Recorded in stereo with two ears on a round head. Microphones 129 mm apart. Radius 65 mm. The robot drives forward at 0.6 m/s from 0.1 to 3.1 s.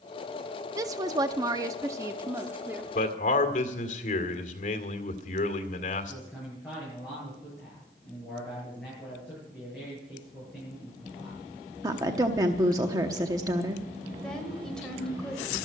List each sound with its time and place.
0.8 s a woman speaking: 25° right (ahead or behind), 0.8 m; by 2.9 s 15° right (ahead or behind), 1.2 m
3.0 s a man speaking: 60° left (ahead or behind), 2 m
6.1 s a man speaking: centre (ahead or behind), 9.5 m
11.8 s a woman speaking: 25° right (ahead or behind), 0.9 m
14.2 s a woman speaking: 5° left (ahead or behind), 3 m